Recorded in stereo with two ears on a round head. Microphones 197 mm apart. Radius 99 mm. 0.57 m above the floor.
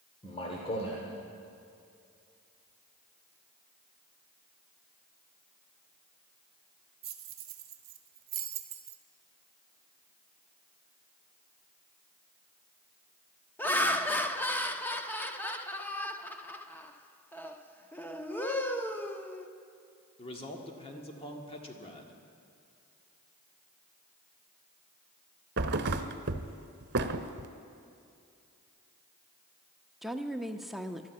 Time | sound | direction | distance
0.2 | a man speaking | 25° left (ahead or behind) | 1.7 m
7.0 | keys jangling | 45° right (ahead or behind) | 1.2 m
13.6 | laughter | 10° left (ahead or behind) | 0.6 m
20.2 | a man speaking | 25° left (ahead or behind) | 1.6 m
25.6 | a thud | 55° right (ahead or behind) | 0.9 m
30.0 | a woman speaking | centre (ahead or behind) | 0.6 m